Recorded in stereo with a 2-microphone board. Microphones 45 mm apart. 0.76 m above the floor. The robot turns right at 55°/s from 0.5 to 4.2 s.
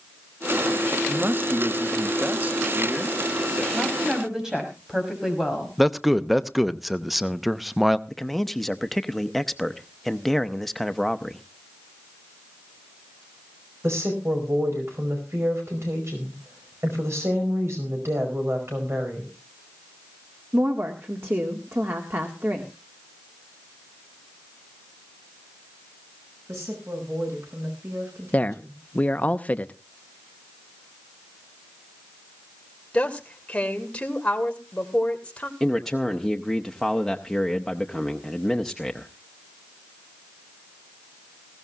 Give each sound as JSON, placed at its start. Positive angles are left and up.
{"t": 1.1, "sound": "a man speaking", "azimuth_deg": -130, "distance_m": 1.3}
{"t": 3.7, "sound": "a woman speaking", "side_deg": -35, "distance_m": 5.5}
{"t": 5.8, "sound": "a man speaking", "side_deg": 0, "distance_m": 0.7}
{"t": 8.1, "sound": "a man speaking", "side_deg": 5, "distance_m": 0.8}
{"t": 13.8, "sound": "a woman speaking", "side_deg": -75, "distance_m": 5.0}
{"t": 20.5, "sound": "a woman speaking", "side_deg": -55, "distance_m": 1.8}
{"t": 26.5, "sound": "a woman speaking", "side_deg": -80, "distance_m": 8.0}
{"t": 28.3, "sound": "a man speaking", "side_deg": 35, "distance_m": 0.8}
{"t": 32.9, "sound": "a woman speaking", "side_deg": 25, "distance_m": 2.5}
{"t": 35.6, "sound": "a man speaking", "side_deg": 5, "distance_m": 0.8}